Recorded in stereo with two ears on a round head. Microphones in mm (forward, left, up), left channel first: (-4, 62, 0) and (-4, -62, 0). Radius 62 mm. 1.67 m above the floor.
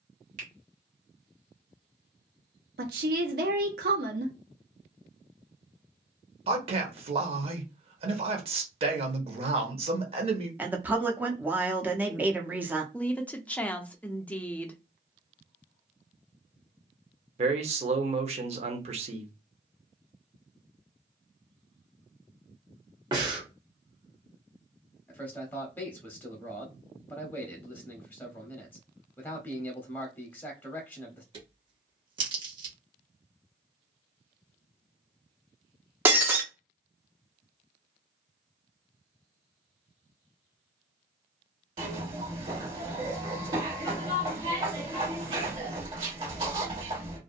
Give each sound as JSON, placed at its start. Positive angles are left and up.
{"t": 0.4, "sound": "a finger snap", "side_deg": -55, "distance_m": 1.2}
{"t": 2.8, "sound": "a woman speaking", "side_deg": -75, "distance_m": 1.1}
{"t": 6.5, "sound": "a man speaking", "side_deg": -45, "distance_m": 0.9}
{"t": 10.6, "sound": "a woman speaking", "side_deg": -10, "distance_m": 0.6}
{"t": 12.9, "sound": "a woman speaking", "side_deg": 10, "distance_m": 0.5}
{"t": 17.4, "sound": "a man speaking", "side_deg": -45, "distance_m": 0.8}
{"t": 23.1, "sound": "breathing", "side_deg": -30, "distance_m": 0.9}
{"t": 25.1, "sound": "a man speaking", "side_deg": 15, "distance_m": 0.7}
{"t": 31.3, "sound": "a crack", "side_deg": -35, "distance_m": 1.2}
{"t": 36.0, "sound": "breaking glass", "side_deg": -15, "distance_m": 0.8}
{"t": 41.8, "sound": "a zipper", "side_deg": -35, "distance_m": 1.6}